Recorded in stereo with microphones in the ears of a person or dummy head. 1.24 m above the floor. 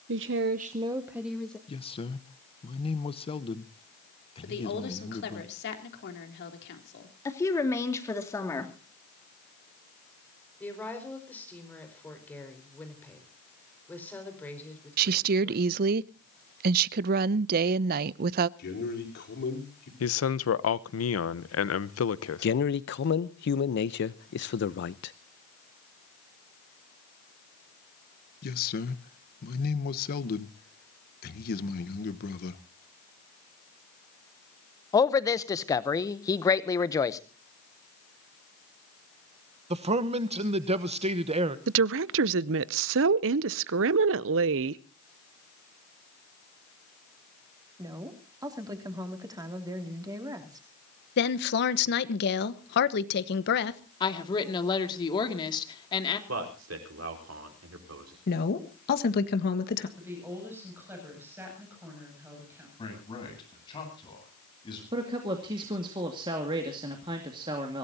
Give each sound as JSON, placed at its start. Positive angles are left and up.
{"t": 0.1, "sound": "a woman speaking", "side_deg": -60, "distance_m": 0.9}
{"t": 1.7, "sound": "a man speaking", "side_deg": 35, "distance_m": 1.0}
{"t": 4.4, "sound": "a woman speaking", "side_deg": 60, "distance_m": 3.0}
{"t": 7.2, "sound": "a woman speaking", "side_deg": 15, "distance_m": 2.5}
{"t": 10.6, "sound": "a woman speaking", "side_deg": 10, "distance_m": 5.0}
{"t": 15.0, "sound": "a woman speaking", "side_deg": -55, "distance_m": 0.5}
{"t": 18.6, "sound": "a man speaking", "side_deg": 60, "distance_m": 4.5}
{"t": 20.0, "sound": "a man speaking", "side_deg": 75, "distance_m": 0.8}
{"t": 22.4, "sound": "a man speaking", "side_deg": 65, "distance_m": 0.8}
{"t": 28.4, "sound": "a man speaking", "side_deg": 55, "distance_m": 1.1}
{"t": 34.9, "sound": "a man speaking", "side_deg": 20, "distance_m": 0.8}
{"t": 39.7, "sound": "a man speaking", "side_deg": -30, "distance_m": 1.1}
{"t": 41.7, "sound": "a woman speaking", "side_deg": -70, "distance_m": 0.7}
{"t": 47.8, "sound": "a woman speaking", "side_deg": -15, "distance_m": 2.5}
{"t": 51.2, "sound": "a woman speaking", "side_deg": 60, "distance_m": 1.2}
{"t": 54.0, "sound": "a woman speaking", "side_deg": 25, "distance_m": 2.5}
{"t": 56.3, "sound": "a man speaking", "side_deg": -70, "distance_m": 5.0}
{"t": 58.3, "sound": "a woman speaking", "side_deg": 55, "distance_m": 1.6}
{"t": 60.0, "sound": "a woman speaking", "side_deg": -15, "distance_m": 7.0}
{"t": 62.8, "sound": "a man speaking", "side_deg": 25, "distance_m": 10.0}
{"t": 64.9, "sound": "a man speaking", "side_deg": -30, "distance_m": 2.0}